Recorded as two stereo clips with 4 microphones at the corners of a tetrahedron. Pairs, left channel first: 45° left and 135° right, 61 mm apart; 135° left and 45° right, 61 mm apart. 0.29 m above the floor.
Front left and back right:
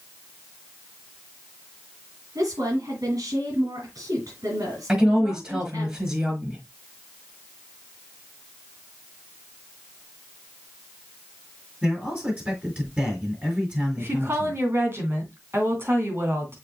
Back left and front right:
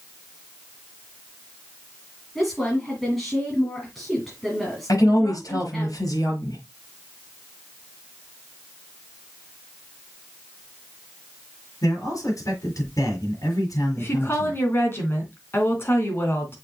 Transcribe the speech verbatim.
This one had been a shade more acute than most. I can always tell from the physiognomy. They are also expected to beg in every town they come to. If you call in your regiment, I will tell you what I'll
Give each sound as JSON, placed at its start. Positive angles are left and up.
{"t": 2.4, "sound": "a woman speaking", "azimuth_deg": -140, "distance_m": 3.5}
{"t": 4.9, "sound": "a woman speaking", "azimuth_deg": 150, "distance_m": 4.5}
{"t": 11.8, "sound": "a man speaking", "azimuth_deg": 160, "distance_m": 5.0}
{"t": 14.0, "sound": "a woman speaking", "azimuth_deg": 180, "distance_m": 3.0}